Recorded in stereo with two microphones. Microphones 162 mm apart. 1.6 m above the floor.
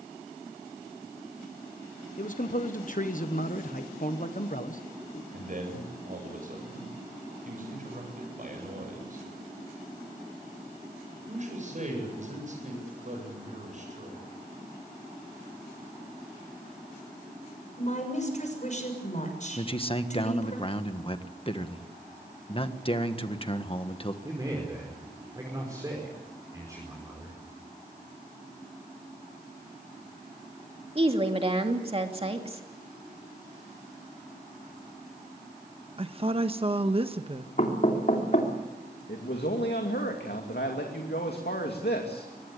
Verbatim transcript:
It was composed of trees of moderate height formed like umbrellas. And then, all of a sudden, he was interrupted by a noise. Who shall say that this instinct led the poor astray? My mistress wisheth much. Then she sank down on the ground and wept bitterly, not daring to return home until... We may then. I cannot say, answered my mother. Easily, madame, said Sikes. I thought I saw Elizabeth. It was only on her account that I let you go as far as this.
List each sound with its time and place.
2.2 s a man speaking: 55° left (ahead or behind), 1.1 m
5.3 s a man speaking: 55° right (ahead or behind), 7.5 m
11.3 s a man speaking: 50° right (ahead or behind), 9 m
17.8 s a woman speaking: 50° left (ahead or behind), 6.5 m
19.6 s a man speaking: 35° left (ahead or behind), 1.5 m
24.2 s a man speaking: 20° right (ahead or behind), 4.5 m
30.9 s a woman speaking: 35° right (ahead or behind), 2.5 m
36.0 s a woman speaking: 35° right (ahead or behind), 1.3 m
37.6 s knocking: 50° left (ahead or behind), 3 m
39.1 s a man speaking: 85° left, 2.5 m